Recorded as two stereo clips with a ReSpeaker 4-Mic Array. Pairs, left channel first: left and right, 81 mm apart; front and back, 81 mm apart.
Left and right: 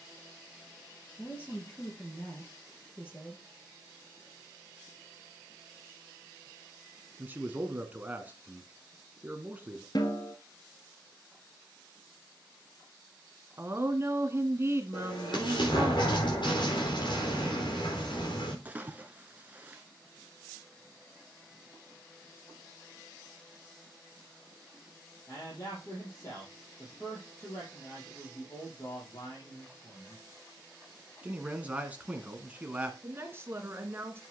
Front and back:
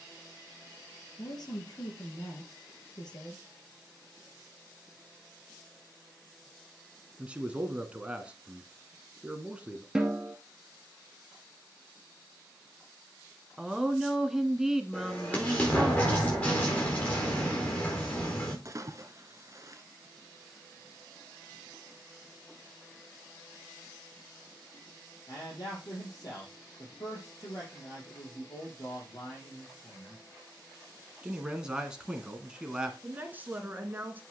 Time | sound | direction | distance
1.2 | a woman speaking | 25° left | 3.5 m
7.2 | a man speaking | 125° right | 1.1 m
9.9 | a snare drum | 100° left | 1.2 m
13.6 | a woman speaking | 100° right | 1.2 m
14.9 | an explosion | 70° left | 4.5 m
18.6 | a splash | 150° right | 1.1 m
25.3 | a man speaking | 35° left | 4.5 m
31.2 | a man speaking | 115° right | 1.1 m
33.0 | a woman speaking | 125° right | 1.9 m